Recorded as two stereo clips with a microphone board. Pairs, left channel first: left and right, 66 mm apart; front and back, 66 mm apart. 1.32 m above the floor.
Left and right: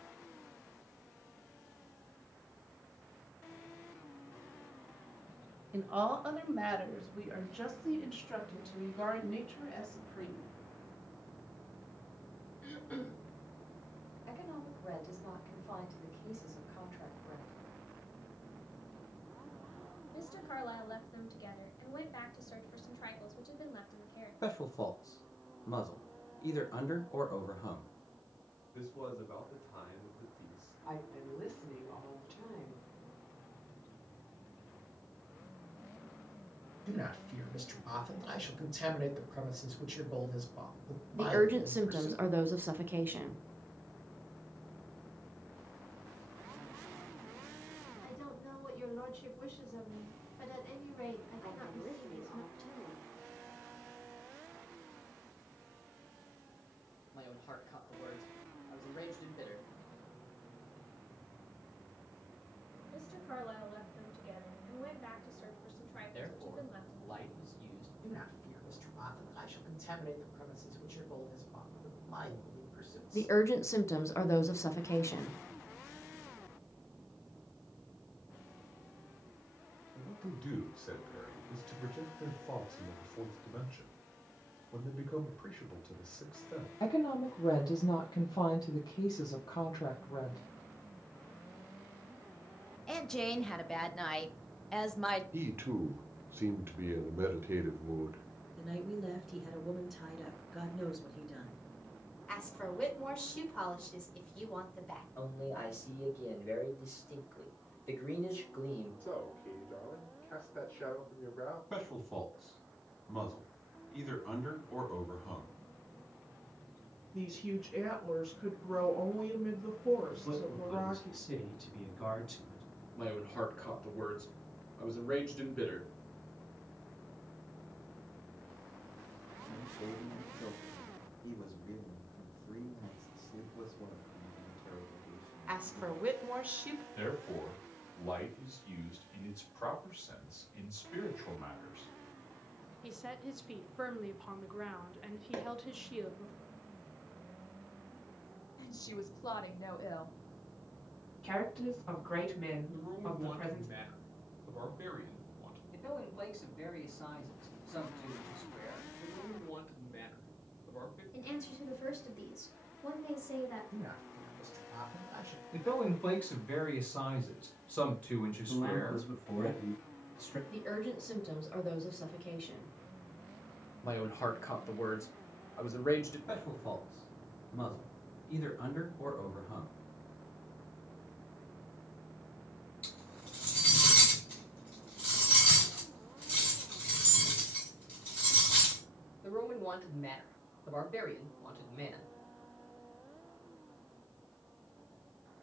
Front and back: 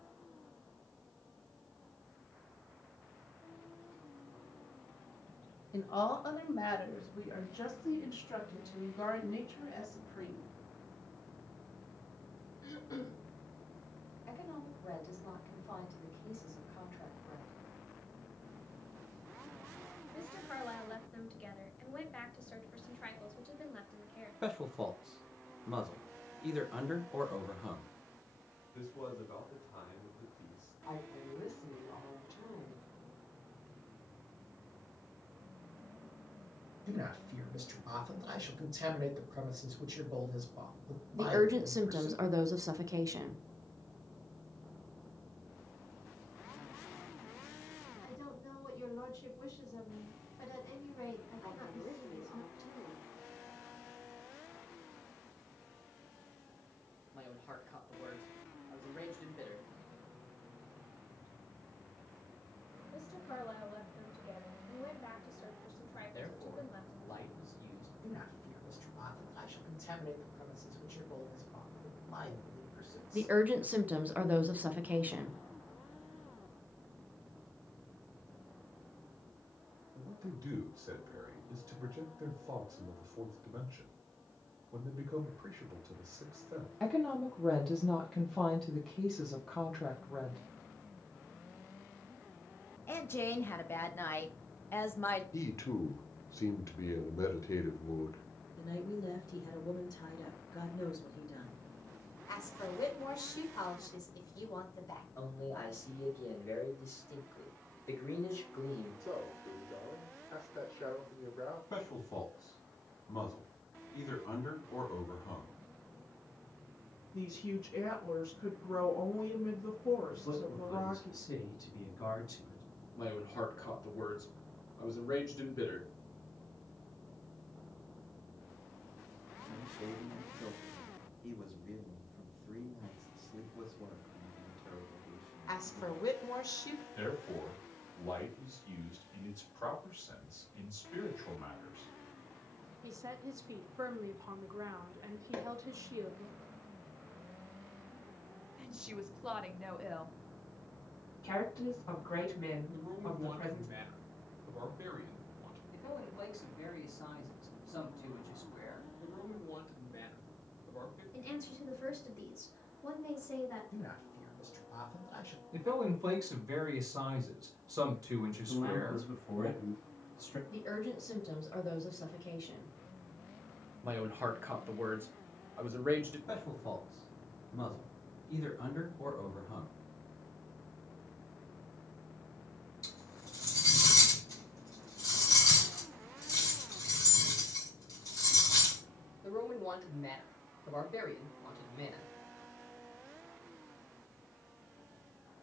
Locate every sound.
5.7 s a woman speaking: 30° right, 1.0 m; by 10.5 s 20° left, 3 m
12.6 s throat clearing: 20° left, 0.8 m
14.3 s a woman speaking: 45° left, 3.5 m
20.1 s a woman speaking: 70° left, 1.0 m
24.4 s a man speaking: 100° left, 0.8 m
28.7 s a man speaking: 50° left, 2.5 m
30.9 s a woman speaking: 30° left, 3 m
36.9 s a man speaking: straight behind, 1.8 m
41.2 s a woman speaking: 150° right, 0.6 m
48.0 s a woman speaking: 30° left, 2.5 m
51.4 s a woman speaking: 15° left, 3.5 m
57.1 s a man speaking: 65° left, 1.3 m
62.9 s a woman speaking: 10° left, 2.5 m
66.1 s a man speaking: 35° left, 3 m
68.0 s a man speaking: 45° left, 3 m
73.1 s a woman speaking: 120° left, 0.5 m
80.0 s a man speaking: 170° left, 1.9 m
86.8 s a woman speaking: 80° left, 0.7 m
92.9 s a woman speaking: 10° left, 0.5 m
95.3 s a man speaking: 35° right, 0.8 m
98.6 s a woman speaking: straight ahead, 1.8 m
102.3 s a woman speaking: 15° left, 1.7 m
105.2 s a man speaking: 45° left, 3.5 m
109.0 s a man speaking: 25° left, 3.5 m
111.7 s a man speaking: 10° left, 2 m
117.1 s a woman speaking: 5° left, 2 m
120.1 s a man speaking: 10° left, 2.5 m
123.0 s a man speaking: 15° left, 3 m
129.5 s a man speaking: 80° left, 1.7 m
135.5 s a woman speaking: 20° right, 0.9 m
136.9 s a man speaking: 45° left, 3.5 m
142.8 s a woman speaking: 175° right, 0.6 m
145.3 s a pop: 145° right, 0.9 m
148.6 s a woman speaking: 100° left, 0.6 m
151.2 s a woman speaking: 20° left, 2.5 m
152.7 s a man speaking: 145° right, 1.5 m
155.7 s a man speaking: 25° left, 3.5 m
159.0 s a man speaking: 35° left, 1.5 m
161.1 s a woman speaking: 45° left, 3.5 m
163.7 s a man speaking: 40° right, 0.9 m
165.5 s a man speaking: 155° left, 1.6 m
168.5 s a man speaking: 45° left, 2.5 m
170.5 s a woman speaking: 20° left, 3 m
173.8 s a man speaking: 125° left, 0.9 m
176.3 s a man speaking: 35° left, 3 m
182.8 s cutlery clinking: 25° left, 3 m
189.2 s a man speaking: 30° left, 1.9 m